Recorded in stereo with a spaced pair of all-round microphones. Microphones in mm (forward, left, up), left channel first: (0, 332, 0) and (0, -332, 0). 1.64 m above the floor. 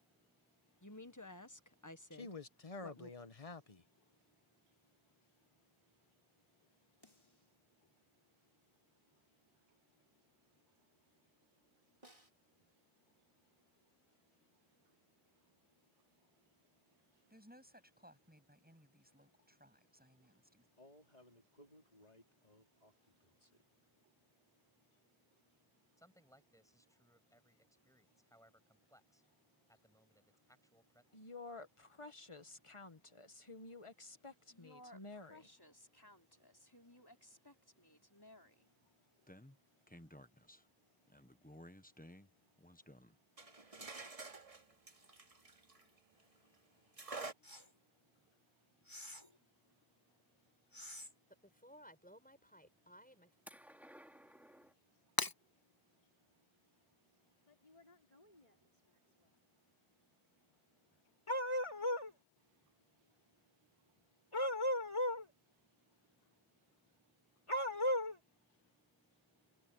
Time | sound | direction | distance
0.8 | a woman speaking | 25° left (ahead or behind) | ?
2.1 | a man speaking | 60° left (ahead or behind) | ?
7.0 | a snare drum | 45° left (ahead or behind) | ?
12.0 | a snare drum | 55° right (ahead or behind) | ?
17.3 | a woman speaking | 15° right (ahead or behind) | ?
20.8 | a man speaking | 85° left | ?
26.0 | a man speaking | 5° left (ahead or behind) | ?
31.1 | a woman speaking | 50° left (ahead or behind) | ?
34.5 | a woman speaking | 35° left (ahead or behind) | ?
39.3 | a man speaking | 15° left (ahead or behind) | ?
43.4 | cutlery clinking | 60° right (ahead or behind) | ?
47.4 | a whoosh | 45° left (ahead or behind) | ?
51.3 | a woman speaking | 15° left (ahead or behind) | ?
53.5 | a gunshot | centre (ahead or behind) | ?
55.2 | breaking glass | 35° left (ahead or behind) | ?
57.5 | a woman speaking | 75° left (ahead or behind) | ?
61.3 | a dog barking | 50° left (ahead or behind) | ?